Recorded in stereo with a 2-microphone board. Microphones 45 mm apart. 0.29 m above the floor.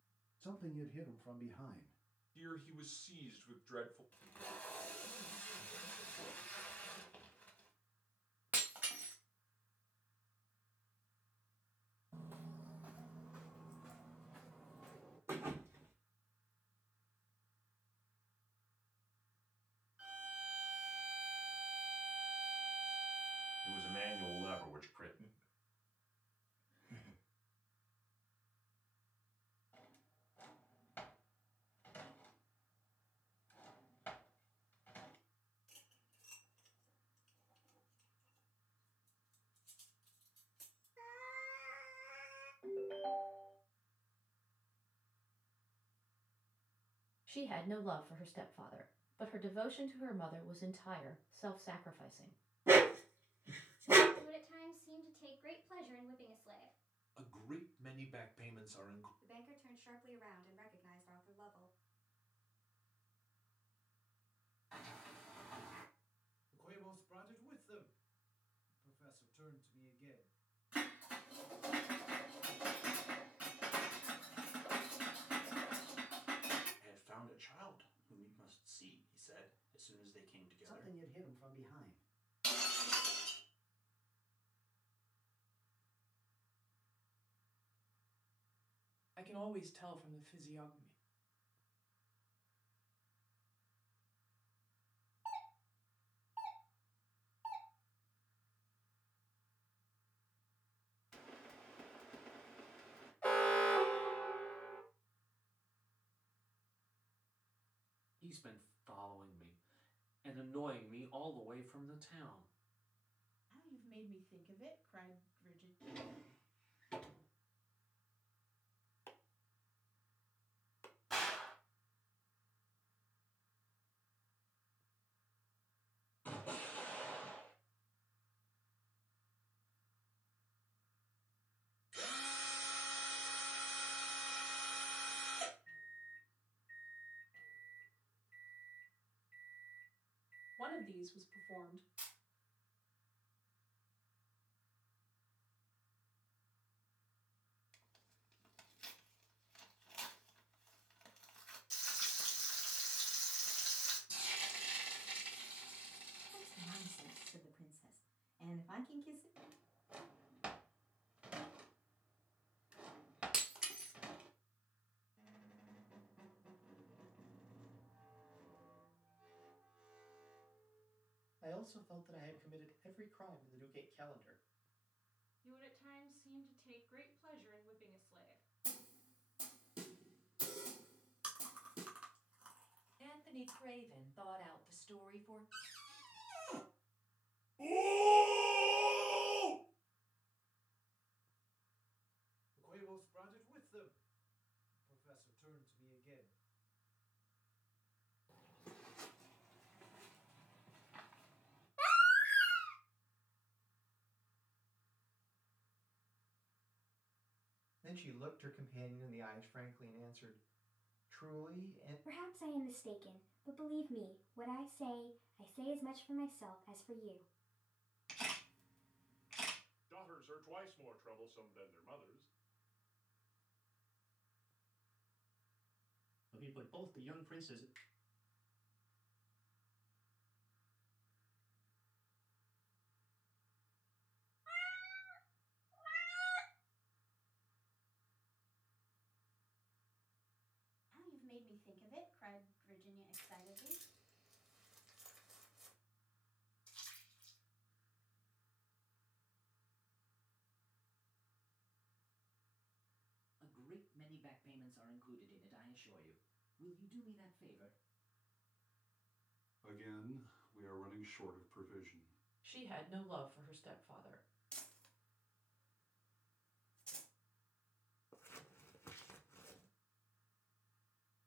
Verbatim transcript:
Something had hit him from behind. Here he was seized with dreadful... It was a manual lever which crit... She had no love for her stepfather, but her devotion to her mother was entire, self-sacrificing. She would at times seem to take great pleasure in whipping a slave. A great many back payments are in... The banker turned sharply around and recognized Arthur Lovell. The Quabos brought it with them. The professor turned to me again. I had found a child whom you must see, he said, as soon as they came together. Something had hit him from behind. I can always tell from the physiognomy. He's been following me and annoying me all the way from the town. Now you've made me think of it, cried Bridget. One of these was performed. That's nonsense, said the princess. And if I can kiss it... I also felt that I had committed every crime in the Newgate calendar. You would at times seem to take great pleasure in whipping a slave. Anthony Craven thought out the story for... Oh! The Quabos brought it with them. The professor turned to me again. Then she looked her companion in the eyes frankly and answered, Truly, and... Perhaps I am mistaken, but believe me, what I say, I say as much for myself as for you. Daughters are twice more troublesome than their mothers. Let me put both the young princes... Made me think of it, cried Virginia excitedly. A great many back payments are included in it, I assure you. Will you do me that favor? Again, we are running short of provision. She had no love for her stepfather.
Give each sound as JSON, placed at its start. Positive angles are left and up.
{"t": 0.4, "sound": "a man speaking", "side_deg": 25, "distance_m": 1.6}
{"t": 2.4, "sound": "a man speaking", "side_deg": 20, "distance_m": 1.3}
{"t": 4.1, "sound": "tape being pulled", "side_deg": 40, "distance_m": 0.7}
{"t": 8.5, "sound": "breaking glass", "side_deg": -40, "distance_m": 1.7}
{"t": 12.1, "sound": "footsteps", "side_deg": -65, "distance_m": 0.6}
{"t": 15.3, "sound": "a thud", "side_deg": -70, "distance_m": 1.0}
{"t": 20.0, "sound": "a violin", "side_deg": -25, "distance_m": 2.5}
{"t": 23.6, "sound": "a man speaking", "side_deg": -5, "distance_m": 2.0}
{"t": 25.2, "sound": "laughter", "side_deg": -40, "distance_m": 1.9}
{"t": 29.7, "sound": "a drawer", "side_deg": 45, "distance_m": 0.8}
{"t": 35.7, "sound": "cutlery clinking", "side_deg": 0, "distance_m": 2.0}
{"t": 41.0, "sound": "a cat meowing", "side_deg": -50, "distance_m": 1.3}
{"t": 42.6, "sound": "a ringtone", "side_deg": 5, "distance_m": 2.5}
{"t": 47.3, "sound": "a woman speaking", "side_deg": 30, "distance_m": 1.1}
{"t": 52.7, "sound": "a dog barking", "side_deg": -65, "distance_m": 0.9}
{"t": 54.2, "sound": "a woman speaking", "side_deg": -20, "distance_m": 2.5}
{"t": 57.2, "sound": "a man speaking", "side_deg": 5, "distance_m": 0.9}
{"t": 59.2, "sound": "a woman speaking", "side_deg": -30, "distance_m": 1.7}
{"t": 64.7, "sound": "a sliding door", "side_deg": 0, "distance_m": 1.7}
{"t": 66.5, "sound": "a man speaking", "side_deg": 5, "distance_m": 1.3}
{"t": 70.7, "sound": "dishes clattering", "side_deg": -25, "distance_m": 2.5}
{"t": 76.8, "sound": "a man speaking", "side_deg": -10, "distance_m": 2.0}
{"t": 80.6, "sound": "a man speaking", "side_deg": 0, "distance_m": 2.0}
{"t": 82.4, "sound": "breaking glass", "side_deg": 10, "distance_m": 1.8}
{"t": 89.2, "sound": "a woman speaking", "side_deg": 5, "distance_m": 0.9}
{"t": 95.2, "sound": "a doorbell", "side_deg": -35, "distance_m": 1.8}
{"t": 101.1, "sound": "a pop", "side_deg": 5, "distance_m": 2.5}
{"t": 103.2, "sound": "an alarm", "side_deg": 30, "distance_m": 0.9}
{"t": 108.2, "sound": "a man speaking", "side_deg": -25, "distance_m": 1.6}
{"t": 113.5, "sound": "a woman speaking", "side_deg": -10, "distance_m": 0.9}
{"t": 115.8, "sound": "a drawer", "side_deg": 20, "distance_m": 2.5}
{"t": 119.1, "sound": "chopping", "side_deg": 65, "distance_m": 0.6}
{"t": 121.1, "sound": "a gunshot", "side_deg": 5, "distance_m": 0.9}
{"t": 126.2, "sound": "an explosion", "side_deg": 35, "distance_m": 1.3}
{"t": 131.9, "sound": "a drill", "side_deg": -5, "distance_m": 1.6}
{"t": 135.7, "sound": "a microwave", "side_deg": 5, "distance_m": 2.5}
{"t": 137.3, "sound": "a microwave", "side_deg": -25, "distance_m": 1.1}
{"t": 140.6, "sound": "a woman speaking", "side_deg": -10, "distance_m": 1.4}
{"t": 142.0, "sound": "a camera shutter", "side_deg": -30, "distance_m": 1.7}
{"t": 147.7, "sound": "tearing paper", "side_deg": 15, "distance_m": 0.8}
{"t": 151.7, "sound": "frying", "side_deg": 0, "distance_m": 2.5}
{"t": 154.1, "sound": "frying", "side_deg": -30, "distance_m": 2.0}
{"t": 156.3, "sound": "a woman speaking", "side_deg": 0, "distance_m": 3.0}
{"t": 159.4, "sound": "a drawer", "side_deg": -25, "distance_m": 0.5}
{"t": 163.3, "sound": "breaking glass", "side_deg": -15, "distance_m": 1.0}
{"t": 165.2, "sound": "a squeak", "side_deg": -25, "distance_m": 0.5}
{"t": 171.4, "sound": "a man speaking", "side_deg": 0, "distance_m": 1.7}
{"t": 175.4, "sound": "a woman speaking", "side_deg": -20, "distance_m": 3.0}
{"t": 178.6, "sound": "a snare drum", "side_deg": -25, "distance_m": 1.5}
{"t": 181.2, "sound": "chewing", "side_deg": -25, "distance_m": 1.1}
{"t": 183.0, "sound": "a woman speaking", "side_deg": 5, "distance_m": 1.8}
{"t": 185.5, "sound": "a cupboard door", "side_deg": 5, "distance_m": 1.7}
{"t": 187.6, "sound": "a scream", "side_deg": -10, "distance_m": 2.5}
{"t": 192.6, "sound": "a man speaking", "side_deg": -20, "distance_m": 2.5}
{"t": 198.3, "sound": "footsteps", "side_deg": 35, "distance_m": 0.7}
{"t": 201.8, "sound": "a baby crying", "side_deg": 35, "distance_m": 0.8}
{"t": 207.8, "sound": "a man speaking", "side_deg": -45, "distance_m": 1.4}
{"t": 212.1, "sound": "a woman speaking", "side_deg": 15, "distance_m": 2.5}
{"t": 218.1, "sound": "a camera shutter", "side_deg": 5, "distance_m": 1.8}
{"t": 219.9, "sound": "a man speaking", "side_deg": -10, "distance_m": 2.5}
{"t": 226.3, "sound": "a man speaking", "side_deg": -5, "distance_m": 1.5}
{"t": 227.8, "sound": "a finger snap", "side_deg": 0, "distance_m": 2.0}
{"t": 234.5, "sound": "a cat meowing", "side_deg": 5, "distance_m": 1.6}
{"t": 240.9, "sound": "a woman speaking", "side_deg": 20, "distance_m": 1.3}
{"t": 243.1, "sound": "keys jangling", "side_deg": -10, "distance_m": 0.7}
{"t": 246.7, "sound": "a splash", "side_deg": 20, "distance_m": 1.9}
{"t": 253.4, "sound": "a man speaking", "side_deg": -25, "distance_m": 2.5}
{"t": 259.6, "sound": "a man speaking", "side_deg": 5, "distance_m": 2.0}
{"t": 262.4, "sound": "a woman speaking", "side_deg": -35, "distance_m": 1.6}
{"t": 264.5, "sound": "crumpling", "side_deg": 25, "distance_m": 0.7}
{"t": 268.1, "sound": "scissors", "side_deg": 75, "distance_m": 0.5}